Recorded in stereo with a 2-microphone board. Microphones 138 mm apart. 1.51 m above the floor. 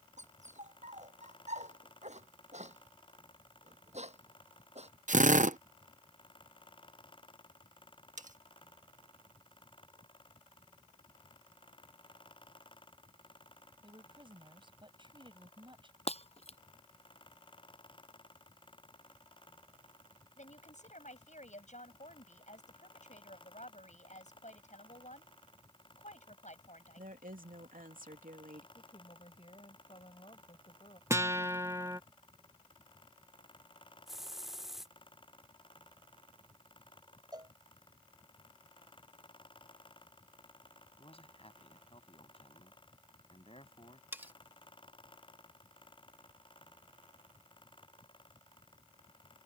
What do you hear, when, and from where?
0.2 s a dog barking: 60° right (ahead or behind); by 4.9 s 50° right (ahead or behind)
5.1 s a drill: 65° right (ahead or behind)
8.2 s cutlery clinking: 65° right (ahead or behind)
13.8 s a woman speaking: 35° right (ahead or behind)
16.1 s breaking glass: 50° left (ahead or behind)
20.4 s a woman speaking: 60° left (ahead or behind)
27.0 s a woman speaking: 85° right
28.8 s a woman speaking: 45° left (ahead or behind)
31.1 s a guitar: 20° right (ahead or behind)
34.1 s a hiss: centre (ahead or behind)
37.3 s a cowbell: 30° right (ahead or behind)
41.0 s a man speaking: 45° left (ahead or behind)
44.1 s cutlery clinking: 15° right (ahead or behind)